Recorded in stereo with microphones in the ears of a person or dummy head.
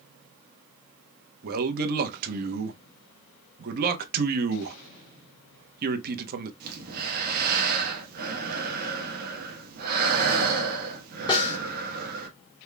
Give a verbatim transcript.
Well, good luck to you. Good luck to you, he repeated from the...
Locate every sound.
1.4 s a man speaking: 55° right (ahead or behind), 0.9 m
6.6 s breathing: 55° right (ahead or behind), 1.2 m
11.3 s a snare drum: 25° left (ahead or behind), 1.4 m